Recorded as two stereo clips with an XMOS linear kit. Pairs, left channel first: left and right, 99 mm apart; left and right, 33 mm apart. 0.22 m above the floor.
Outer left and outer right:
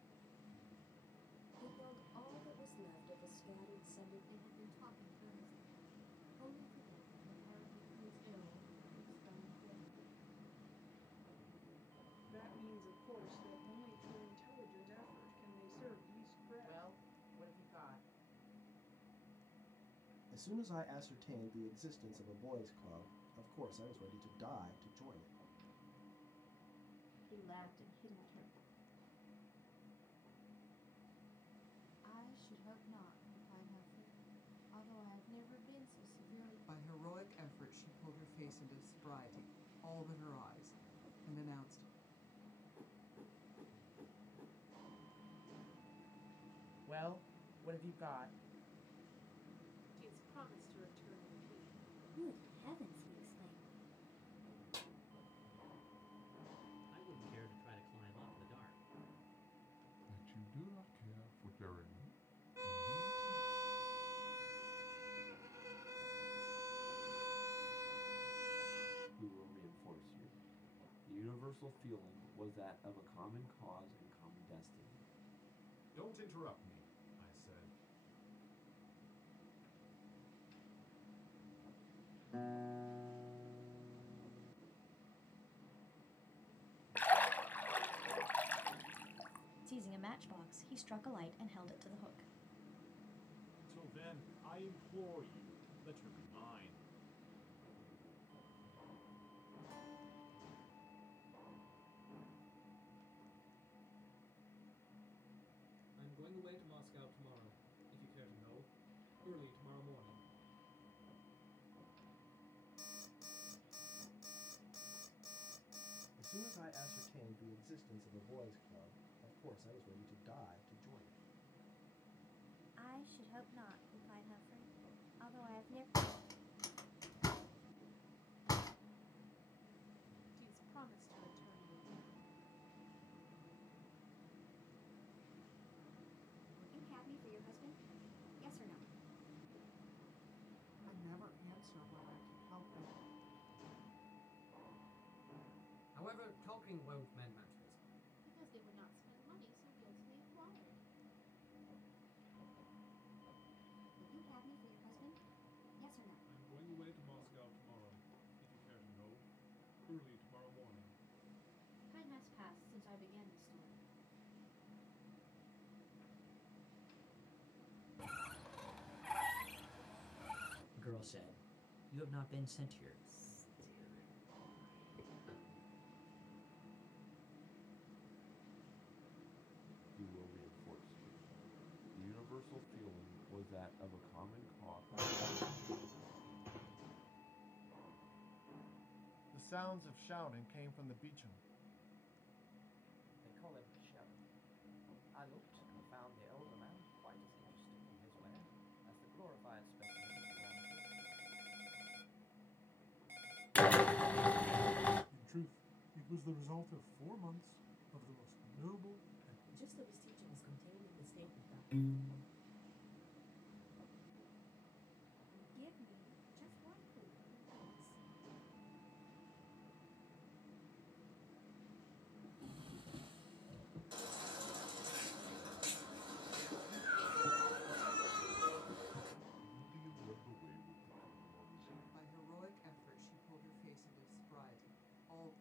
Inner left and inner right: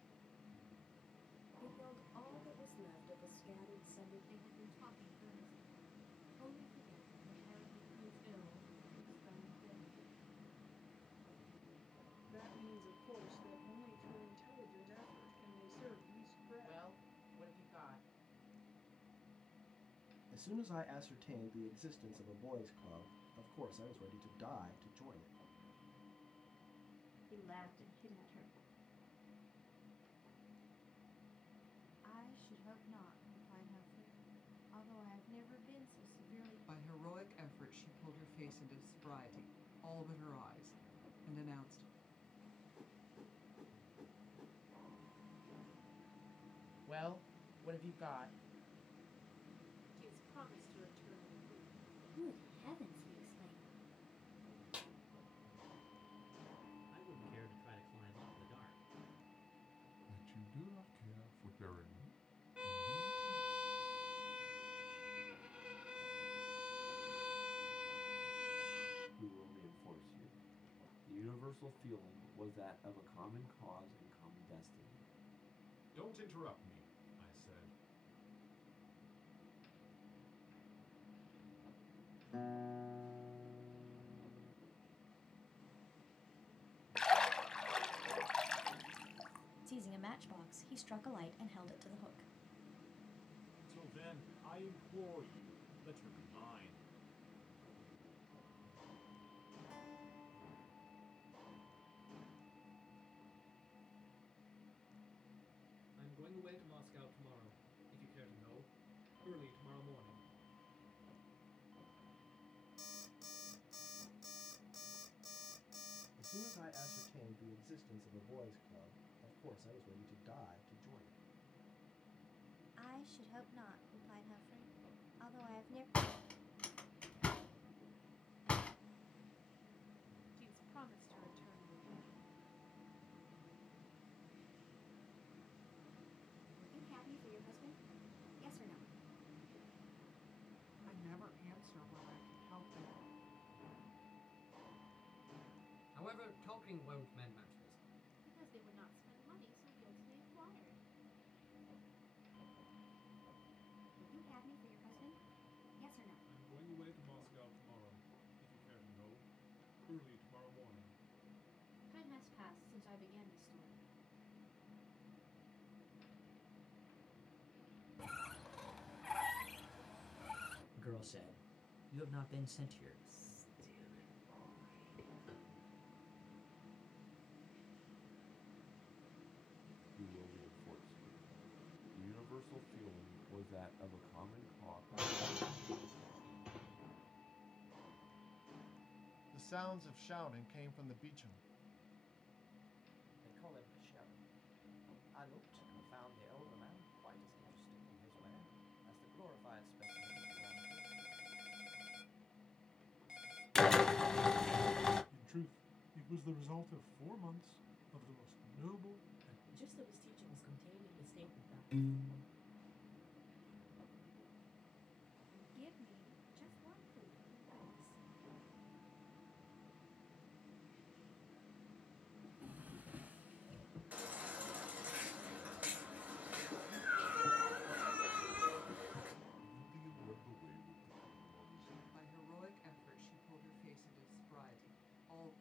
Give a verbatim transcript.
He filled all that was left of the scattered Sunday. They had been talking earnestly, only forgetting that Harry was ill with spinal cord. That means, of course, that only through intelligent effort can they serve East Bread. Well, what have you got? As soon as I ascertained the existence of a boys' club, of course I was ready to die to join it. He laughed and hit at her. I should hope not, replied Humphrey, although I have never been so severely... By heroic effort, she pulled her face into sobriety, all but her eyes, and announced, "Well, what have you got?" He has promised to return in a week. Good heavens, he exclaimed. I wouldn't care to try to climb up in the dark. That you do not care for Darren. We will reinforce you. The universal feeling was that of a common cause and common destiny. Don't interrupt me, I said. Seizing a matchbox, he struck a light and held it to the hook. Until then, I implore you, let her be mine. I'm going away to Moscow tomorrow, if you care to know. Early tomorrow morning. As soon as I ascertained the existence of a boys' club, of course I was ready to die to join it. I should hope not, replied Humphrey, although I have never... He's promised to return. Were you happy for your husband? Yes or no? I never answer when I can help it. However, talking won't mend matters. Because they would not spend money so guiltily acquired. Will you have me for your husband? Yes or no? I'm going away to Moscow tomorrow, if you care to know. Early tomorrow morning. Time has passed since I began this story. The girl said, "You have not been sent here." We will reinforce you. The universal feeling was that of a common cause. The sounds of shouting came from the Beecham. They call him shouting. I looked and found the older man quite as interesting in his way as the glorified specimen of humanity. In truth, it was the result of four months of the most noble and the gist of his teaching is contained in the statement that give me just one clue, please. By heroic effort, she pulled her face into sobriety, all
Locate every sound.
1.6 s a woman speaking: 55° left (ahead or behind), 2.5 m
4.3 s a woman speaking: 40° right (ahead or behind), 2.5 m
7.9 s a woman speaking: 45° right (ahead or behind), 1.3 m
12.3 s a woman speaking: 10° left (ahead or behind), 3.5 m
16.6 s a woman speaking: 30° right (ahead or behind), 2.5 m
20.3 s a man speaking: 40° right (ahead or behind), 1.4 m
27.3 s a woman speaking: 50° left (ahead or behind), 2 m
32.0 s a woman speaking: 50° left (ahead or behind), 1.8 m
36.7 s a woman speaking: 30° left (ahead or behind), 1.8 m
42.7 s a whoosh: 20° right (ahead or behind), 0.9 m
46.9 s a woman speaking: 25° right (ahead or behind), 1.2 m
50.0 s a woman speaking: centre (ahead or behind), 3 m
52.2 s a woman speaking: 25° right (ahead or behind), 3 m
54.7 s a snare drum: 35° right (ahead or behind), 3.5 m
56.9 s a man speaking: 5° left (ahead or behind), 4 m
60.1 s a man speaking: 15° left (ahead or behind), 1.5 m
62.6 s a violin: 30° right (ahead or behind), 0.7 m
69.2 s a man speaking: 5° left (ahead or behind), 1.9 m
76.0 s a man speaking: 25° left (ahead or behind), 2.5 m
82.3 s a guitar: 10° right (ahead or behind), 0.8 m
87.0 s a splash: 20° left (ahead or behind), 0.7 m
89.7 s a woman speaking: 5° right (ahead or behind), 1.4 m
93.7 s a man speaking: 10° left (ahead or behind), 2.5 m
99.7 s a guitar: 30° right (ahead or behind), 2 m
106.0 s a man speaking: 45° right (ahead or behind), 2.5 m
112.8 s an alarm clock: centre (ahead or behind), 3.5 m
116.2 s a man speaking: centre (ahead or behind), 1.5 m
122.8 s a woman speaking: 20° right (ahead or behind), 0.9 m
125.9 s a door slam: 40° left (ahead or behind), 1.3 m
130.4 s a woman speaking: 40° left (ahead or behind), 1.2 m
136.6 s a woman speaking: 5° right (ahead or behind), 3 m
140.9 s a woman speaking: 45° right (ahead or behind), 1.5 m
145.9 s a man speaking: 25° left (ahead or behind), 3 m
148.2 s a woman speaking: 55° right (ahead or behind), 2.5 m
154.0 s a woman speaking: 50° left (ahead or behind), 2.5 m
156.3 s a man speaking: 10° left (ahead or behind), 1.8 m
161.9 s a woman speaking: 20° right (ahead or behind), 2.0 m
168.0 s a squeak: centre (ahead or behind), 0.7 m
170.8 s a man speaking: 5° left (ahead or behind), 2 m
173.1 s whispering: 25° right (ahead or behind), 3.5 m
175.3 s a piano: 10° right (ahead or behind), 1.3 m
180.0 s a man speaking: 5° left (ahead or behind), 1.2 m
184.9 s breaking glass: 25° right (ahead or behind), 2 m
189.3 s a man speaking: 20° left (ahead or behind), 1.0 m
193.2 s a man speaking: 15° right (ahead or behind), 1.4 m
199.8 s a ringtone: 20° right (ahead or behind), 2 m
203.6 s a drill: 15° left (ahead or behind), 1.2 m
205.1 s a man speaking: 30° right (ahead or behind), 1.1 m
209.5 s a woman speaking: 30° right (ahead or behind), 3.5 m
211.7 s a piano: 15° left (ahead or behind), 1.3 m
215.3 s a woman speaking: 30° right (ahead or behind), 1.6 m
222.2 s a drawer: 65° right (ahead or behind), 0.9 m
223.9 s a baby crying: 55° right (ahead or behind), 2.5 m
229.4 s a man speaking: 10° right (ahead or behind), 1.6 m
231.9 s a woman speaking: 30° left (ahead or behind), 2 m